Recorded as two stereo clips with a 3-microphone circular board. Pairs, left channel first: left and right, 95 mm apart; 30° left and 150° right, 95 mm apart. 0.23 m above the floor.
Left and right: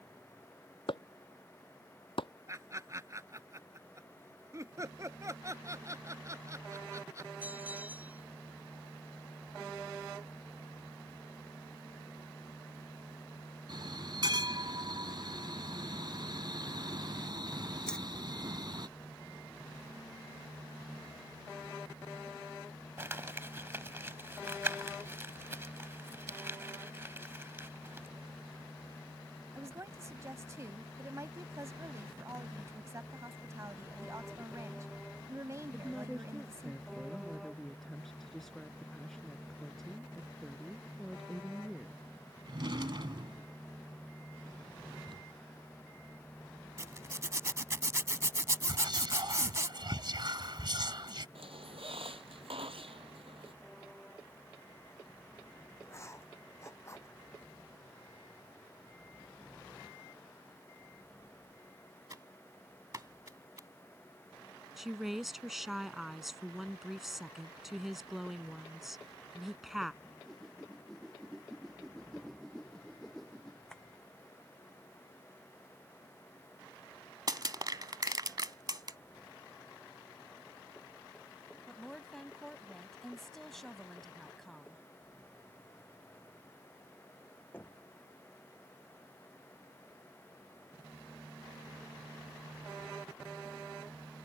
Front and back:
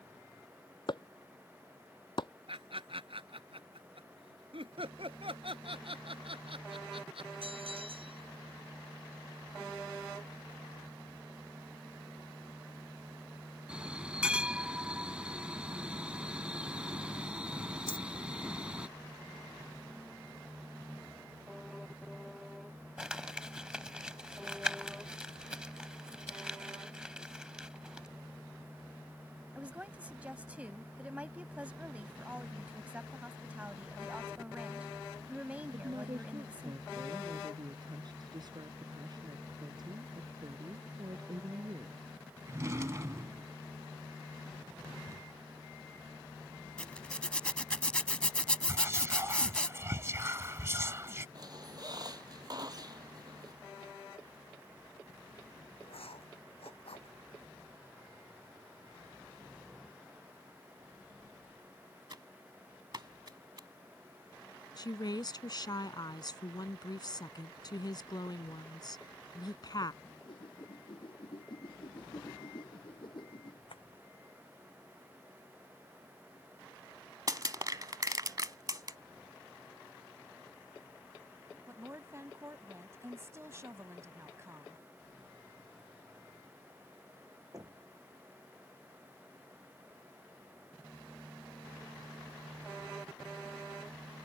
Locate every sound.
0.9 s chopping: 65° left
2.5 s laughter: 145° right
7.4 s a bell: 165° right
13.7 s a bell: 70° right
17.9 s keys jangling: 5° left
23.0 s crumpling: 75° right
29.6 s a woman speaking: 90° right
35.7 s a woman speaking: 175° left
42.5 s a drawer: 95° right
45.1 s crumpling: 100° right
46.8 s a zipper: 45° right
48.7 s whispering: 95° right
51.4 s a squeak: 105° right
55.8 s writing: 30° left
62.1 s typing on a keyboard: 130° right
64.8 s a woman speaking: 5° right
70.0 s a whoosh: straight ahead
73.7 s tapping: 5° left
77.3 s crushing: 115° right
81.7 s a woman speaking: 175° left
87.5 s knocking: 160° left